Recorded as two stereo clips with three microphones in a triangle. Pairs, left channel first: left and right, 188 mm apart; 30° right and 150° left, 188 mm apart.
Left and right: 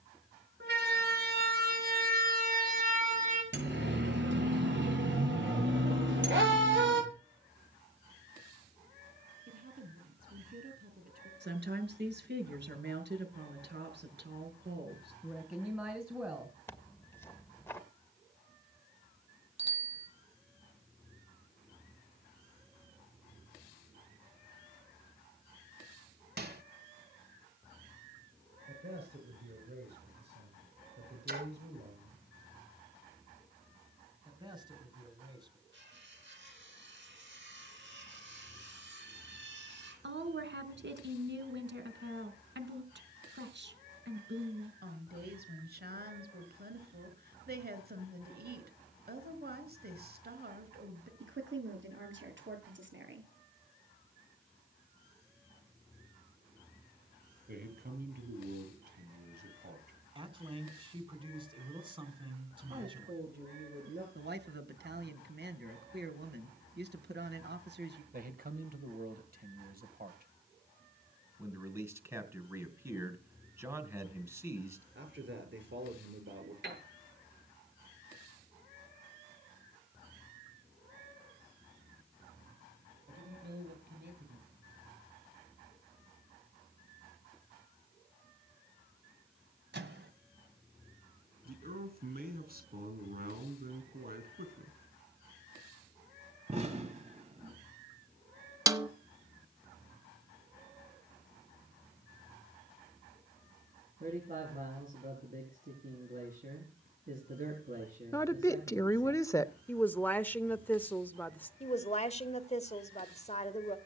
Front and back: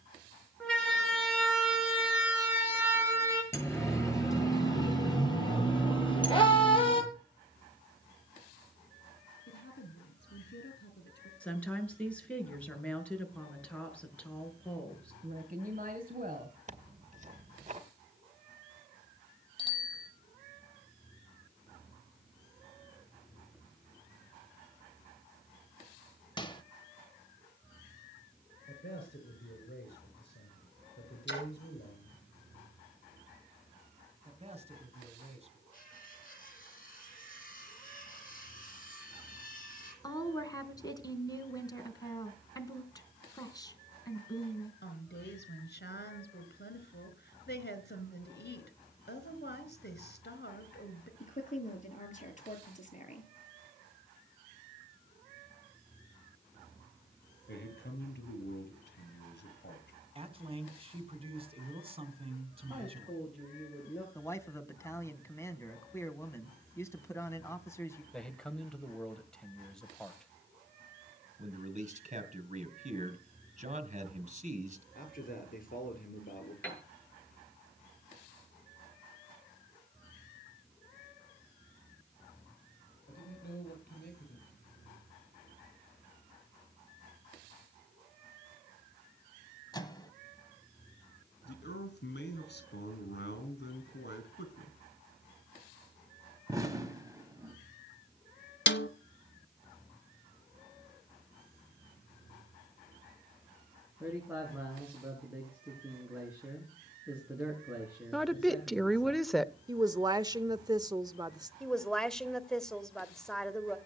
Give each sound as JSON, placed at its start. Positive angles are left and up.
{"t": 0.6, "sound": "a siren", "azimuth_deg": -115, "distance_m": 7.5}
{"t": 3.5, "sound": "a siren", "azimuth_deg": -105, "distance_m": 7.5}
{"t": 9.5, "sound": "a woman speaking", "azimuth_deg": -50, "distance_m": 5.5}
{"t": 11.4, "sound": "a woman speaking", "azimuth_deg": -115, "distance_m": 6.5}
{"t": 15.2, "sound": "a woman speaking", "azimuth_deg": -170, "distance_m": 2.5}
{"t": 16.7, "sound": "tearing paper", "azimuth_deg": 160, "distance_m": 1.7}
{"t": 19.6, "sound": "a bicycle bell", "azimuth_deg": -95, "distance_m": 7.5}
{"t": 26.4, "sound": "a microwave", "azimuth_deg": -90, "distance_m": 1.4}
{"t": 28.7, "sound": "a man speaking", "azimuth_deg": -60, "distance_m": 5.5}
{"t": 31.3, "sound": "a splash", "azimuth_deg": -55, "distance_m": 5.5}
{"t": 34.2, "sound": "a man speaking", "azimuth_deg": -155, "distance_m": 4.0}
{"t": 35.7, "sound": "cutlery clinking", "azimuth_deg": -75, "distance_m": 9.0}
{"t": 40.0, "sound": "a woman speaking", "azimuth_deg": -100, "distance_m": 4.0}
{"t": 44.8, "sound": "a woman speaking", "azimuth_deg": -60, "distance_m": 4.5}
{"t": 51.2, "sound": "a woman speaking", "azimuth_deg": -80, "distance_m": 7.5}
{"t": 57.5, "sound": "a man speaking", "azimuth_deg": -60, "distance_m": 6.5}
{"t": 60.1, "sound": "a man speaking", "azimuth_deg": -150, "distance_m": 4.0}
{"t": 62.7, "sound": "a woman speaking", "azimuth_deg": -110, "distance_m": 8.0}
{"t": 64.2, "sound": "a man speaking", "azimuth_deg": -105, "distance_m": 2.5}
{"t": 68.1, "sound": "a man speaking", "azimuth_deg": -115, "distance_m": 1.6}
{"t": 71.4, "sound": "a man speaking", "azimuth_deg": -165, "distance_m": 3.5}
{"t": 75.0, "sound": "a man speaking", "azimuth_deg": -70, "distance_m": 6.5}
{"t": 76.6, "sound": "a piano", "azimuth_deg": -110, "distance_m": 7.5}
{"t": 83.1, "sound": "a man speaking", "azimuth_deg": -65, "distance_m": 9.5}
{"t": 89.7, "sound": "a microwave", "azimuth_deg": -100, "distance_m": 2.0}
{"t": 91.5, "sound": "a man speaking", "azimuth_deg": -55, "distance_m": 5.0}
{"t": 96.5, "sound": "an explosion", "azimuth_deg": -140, "distance_m": 2.5}
{"t": 98.7, "sound": "a snare drum", "azimuth_deg": -15, "distance_m": 1.2}
{"t": 104.0, "sound": "a man speaking", "azimuth_deg": -130, "distance_m": 5.0}
{"t": 108.1, "sound": "a woman speaking", "azimuth_deg": 55, "distance_m": 0.8}
{"t": 109.7, "sound": "a woman speaking", "azimuth_deg": 150, "distance_m": 0.9}
{"t": 111.6, "sound": "a woman speaking", "azimuth_deg": 55, "distance_m": 1.3}